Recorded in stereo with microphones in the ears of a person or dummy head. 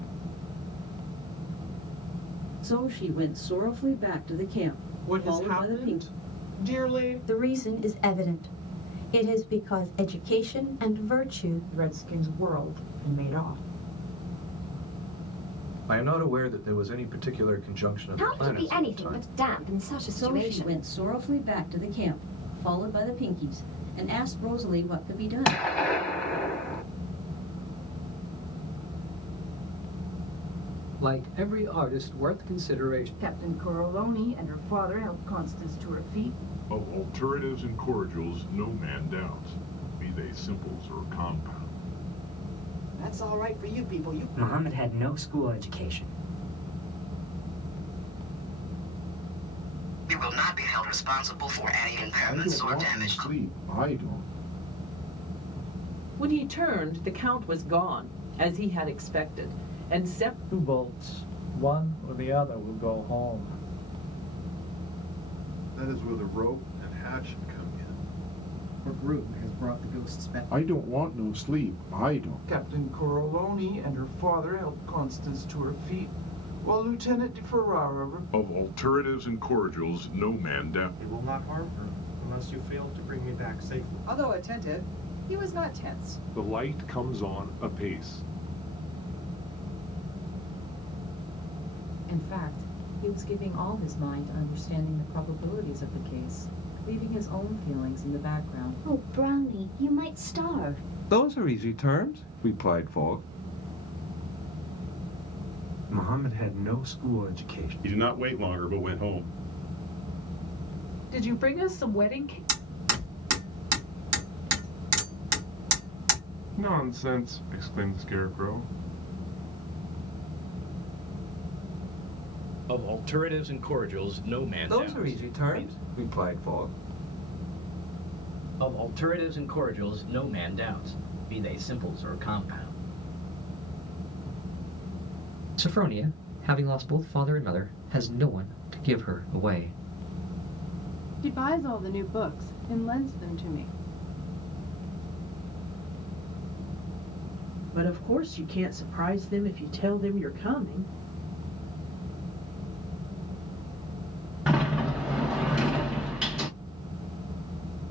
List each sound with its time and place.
2.6 s a woman speaking: 55° right (ahead or behind), 1.4 m
5.1 s a woman speaking: 50° right (ahead or behind), 2 m
7.3 s a woman speaking: 65° left (ahead or behind), 1.1 m
11.7 s a woman speaking: 75° right (ahead or behind), 1.3 m
15.9 s a man speaking: 75° right (ahead or behind), 1.4 m
18.2 s a woman speaking: 55° right (ahead or behind), 1.8 m
20.1 s a woman speaking: 80° right, 2.5 m
25.4 s a gunshot: 5° left (ahead or behind), 0.8 m
31.0 s a man speaking: 70° right (ahead or behind), 1.2 m
33.2 s a woman speaking: 70° right (ahead or behind), 1.3 m
36.7 s a man speaking: 65° left (ahead or behind), 1.0 m
43.0 s a man speaking: 40° right (ahead or behind), 1.5 m
44.4 s a man speaking: 65° right (ahead or behind), 2 m
50.1 s a man speaking: 80° right, 1.7 m
52.3 s a man speaking: 80° right, 1.2 m
56.2 s a woman speaking: 30° right (ahead or behind), 1.1 m
60.5 s a man speaking: 35° left (ahead or behind), 0.8 m
65.8 s a man speaking: 55° right (ahead or behind), 1.0 m
68.8 s a man speaking: 75° right (ahead or behind), 2.5 m
70.5 s a man speaking: 5° right (ahead or behind), 0.6 m
72.5 s a woman speaking: 75° right (ahead or behind), 1.3 m
78.3 s a man speaking: 80° left, 0.6 m
81.0 s a man speaking: 50° right (ahead or behind), 2 m
84.1 s a woman speaking: 65° right (ahead or behind), 1.4 m
86.3 s a man speaking: centre (ahead or behind), 0.7 m
92.1 s a woman speaking: 50° left (ahead or behind), 0.9 m
98.8 s a woman speaking: 40° right (ahead or behind), 1.3 m
101.1 s a man speaking: 50° left (ahead or behind), 0.6 m
105.9 s a man speaking: 75° right (ahead or behind), 1.9 m
107.8 s a man speaking: 50° right (ahead or behind), 0.7 m
111.1 s a woman speaking: 55° left (ahead or behind), 0.9 m
112.5 s hammering: 65° right (ahead or behind), 1.7 m
116.6 s a man speaking: 70° right (ahead or behind), 0.9 m
122.7 s a man speaking: 40° right (ahead or behind), 0.7 m
124.7 s a man speaking: 75° right (ahead or behind), 1.4 m
128.6 s a man speaking: 90° right, 1.0 m
135.6 s a man speaking: 70° right (ahead or behind), 0.9 m
141.2 s a woman speaking: 20° left (ahead or behind), 0.6 m
147.7 s a woman speaking: 45° right (ahead or behind), 1.1 m
154.5 s a sliding door: 5° right (ahead or behind), 0.6 m